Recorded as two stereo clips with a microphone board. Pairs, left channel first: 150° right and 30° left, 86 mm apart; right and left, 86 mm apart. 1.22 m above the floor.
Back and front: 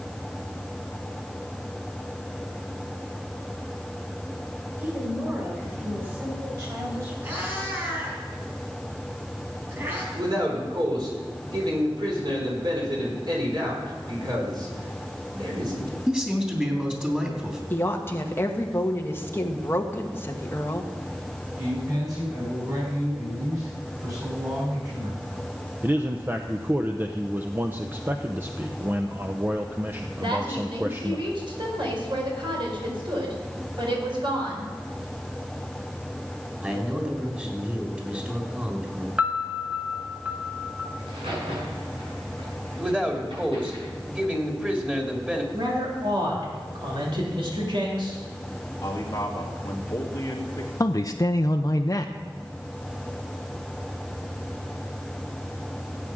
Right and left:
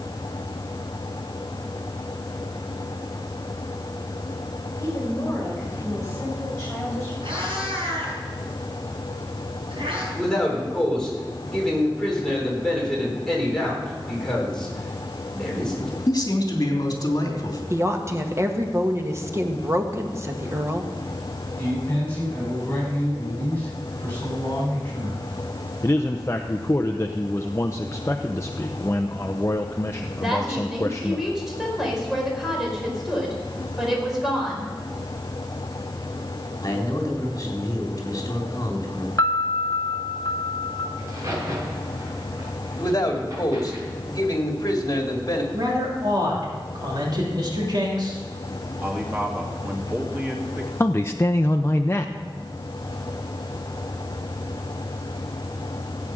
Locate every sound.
4.8 s a woman speaking: 35° right, 6.5 m; by 7.1 s 25° right, 8 m
7.2 s a cat meowing: 100° left, 5.5 m
10.1 s a man speaking: 5° right, 5 m
16.1 s a man speaking: 45° right, 3 m
17.7 s a woman speaking: 145° left, 1.5 m
21.6 s a man speaking: 20° right, 8 m
25.8 s a man speaking: 35° right, 0.7 m
30.2 s a woman speaking: 5° left, 4.5 m
36.6 s a man speaking: 45° right, 3.5 m
39.2 s a piano: 45° right, 1.5 m
41.0 s a crack: 35° left, 6 m
42.8 s a man speaking: 45° right, 2.5 m
45.5 s a man speaking: 55° left, 3 m
48.8 s a man speaking: 155° left, 2.5 m
50.8 s a man speaking: 135° right, 0.6 m